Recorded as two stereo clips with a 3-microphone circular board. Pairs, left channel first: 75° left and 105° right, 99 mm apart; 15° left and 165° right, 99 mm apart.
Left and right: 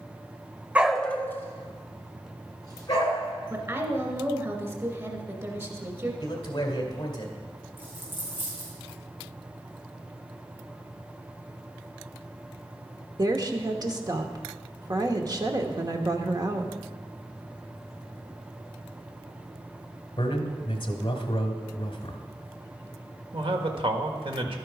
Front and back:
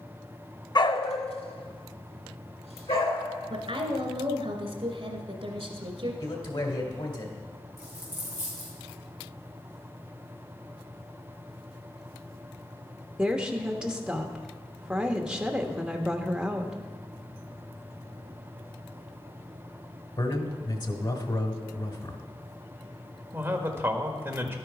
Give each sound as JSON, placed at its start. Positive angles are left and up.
{"t": 0.8, "sound": "a dog barking", "azimuth_deg": -30, "distance_m": 0.6}
{"t": 3.5, "sound": "a woman speaking", "azimuth_deg": -160, "distance_m": 2.0}
{"t": 6.2, "sound": "a man speaking", "azimuth_deg": 35, "distance_m": 2.5}
{"t": 7.8, "sound": "a dropped coin", "azimuth_deg": -35, "distance_m": 5.5}
{"t": 13.2, "sound": "a woman speaking", "azimuth_deg": -85, "distance_m": 1.1}
{"t": 20.2, "sound": "a man speaking", "azimuth_deg": 50, "distance_m": 1.5}
{"t": 23.3, "sound": "a man speaking", "azimuth_deg": -100, "distance_m": 1.4}